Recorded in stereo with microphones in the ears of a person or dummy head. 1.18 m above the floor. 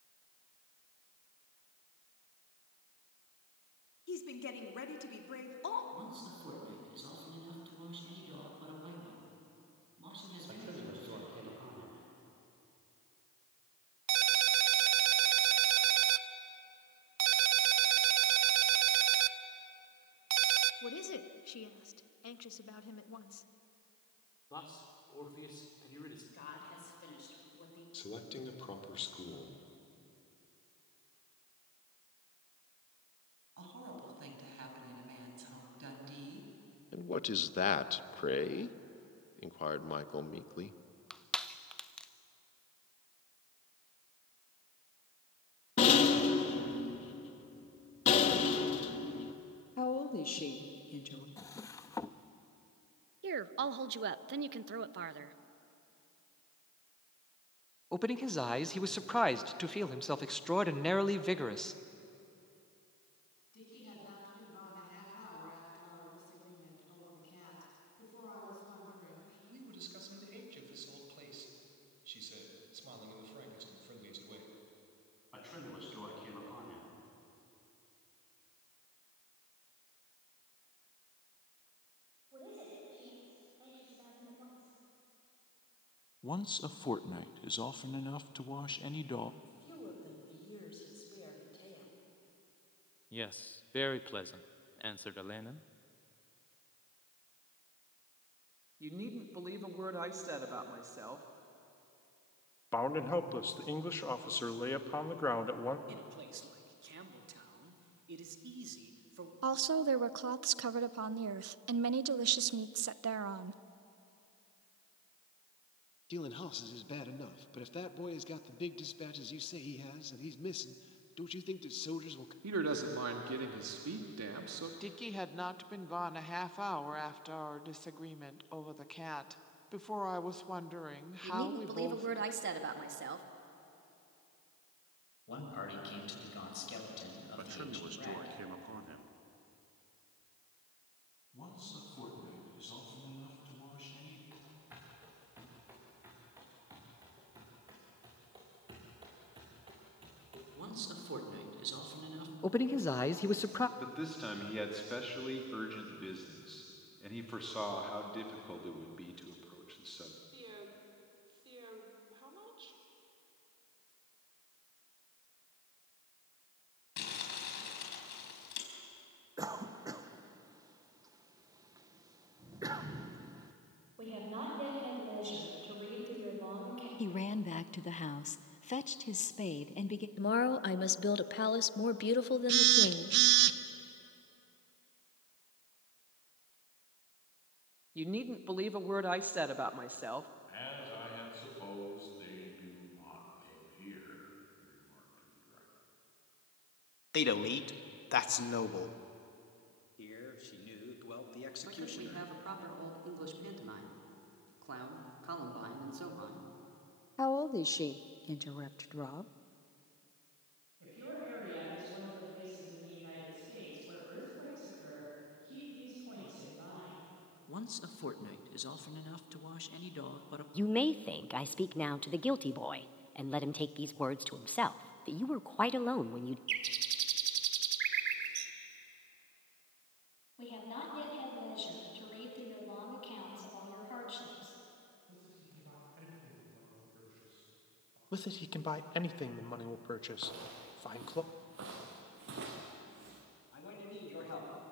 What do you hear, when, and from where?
4.1 s a woman speaking: 60° left (ahead or behind), 2 m
5.9 s a man speaking: 30° right (ahead or behind), 9 m
10.5 s a man speaking: 35° right (ahead or behind), 3.5 m
14.1 s a ringtone: 80° right, 0.7 m
20.8 s a woman speaking: 85° left, 1.4 m
24.5 s a man speaking: 20° left (ahead or behind), 3.5 m
26.3 s a woman speaking: 50° left (ahead or behind), 6 m
27.9 s a man speaking: 30° left (ahead or behind), 2.5 m
33.6 s a woman speaking: 75° right (ahead or behind), 6 m
36.9 s a man speaking: 40° left (ahead or behind), 1.0 m
41.1 s crushing: 5° left (ahead or behind), 0.8 m
45.8 s a rattle: 35° left (ahead or behind), 1.5 m
49.8 s a woman speaking: 45° left (ahead or behind), 1.7 m
51.4 s a drawer: 15° left (ahead or behind), 0.6 m
53.2 s a woman speaking: 60° right (ahead or behind), 0.9 m
57.9 s a man speaking: 5° left (ahead or behind), 0.9 m
63.5 s a woman speaking: 50° left (ahead or behind), 8.5 m
69.5 s a man speaking: 50° right (ahead or behind), 5 m
75.3 s a man speaking: centre (ahead or behind), 9 m
82.3 s a woman speaking: 15° right (ahead or behind), 6 m
86.2 s a man speaking: 25° left (ahead or behind), 0.7 m
89.4 s a woman speaking: 25° left (ahead or behind), 6 m
93.1 s a man speaking: 10° left (ahead or behind), 0.7 m
98.8 s a woman speaking: 10° right (ahead or behind), 1.6 m
102.7 s a man speaking: 10° left (ahead or behind), 1.5 m
105.9 s a man speaking: 55° right (ahead or behind), 2.5 m
109.4 s a woman speaking: 70° right (ahead or behind), 0.6 m
116.1 s a man speaking: 25° left (ahead or behind), 0.9 m
122.4 s a man speaking: 85° right, 1.6 m
124.8 s a woman speaking: 5° left (ahead or behind), 0.9 m
131.2 s a woman speaking: 50° right (ahead or behind), 1.9 m
135.3 s a man speaking: 60° left (ahead or behind), 7 m
137.4 s a man speaking: 65° right (ahead or behind), 1.1 m
141.3 s a man speaking: 30° left (ahead or behind), 8 m
144.3 s running footsteps: 10° right (ahead or behind), 9 m; by 150.4 s 30° right (ahead or behind), 6.5 m
150.6 s a man speaking: 70° right (ahead or behind), 4.5 m
152.4 s a man speaking: 15° left (ahead or behind), 0.7 m
153.8 s a man speaking: centre (ahead or behind), 1.9 m
160.3 s a woman speaking: 25° right (ahead or behind), 4.5 m
167.0 s crumpling: 60° left (ahead or behind), 4.5 m
169.4 s a cough: 10° right (ahead or behind), 0.8 m
174.0 s a woman speaking: 30° right (ahead or behind), 5 m
177.0 s a woman speaking: 35° left (ahead or behind), 0.8 m
180.2 s a woman speaking: 50° left (ahead or behind), 0.8 m
182.5 s a phone buzzing: 55° right (ahead or behind), 0.9 m
187.9 s a woman speaking: 5° right (ahead or behind), 0.8 m
190.5 s a man speaking: 15° left (ahead or behind), 6.5 m
197.1 s a man speaking: 55° left (ahead or behind), 1.2 m
200.0 s a man speaking: 70° left (ahead or behind), 2.5 m
201.7 s a man speaking: 70° right (ahead or behind), 4 m
207.2 s a woman speaking: 15° left (ahead or behind), 0.6 m
210.8 s a woman speaking: 85° right, 8.5 m
217.5 s a man speaking: 60° left (ahead or behind), 1.5 m
220.5 s a woman speaking: 10° left (ahead or behind), 0.6 m
226.5 s a bird: 45° right (ahead or behind), 1.2 m
230.4 s a woman speaking: 35° left (ahead or behind), 7.5 m
235.1 s a man speaking: 65° right (ahead or behind), 7.5 m
238.1 s a man speaking: 20° left (ahead or behind), 1.2 m
240.2 s footsteps: 80° right, 6.5 m; by 243.3 s 50° right (ahead or behind), 4 m
243.5 s a man speaking: 65° left (ahead or behind), 6 m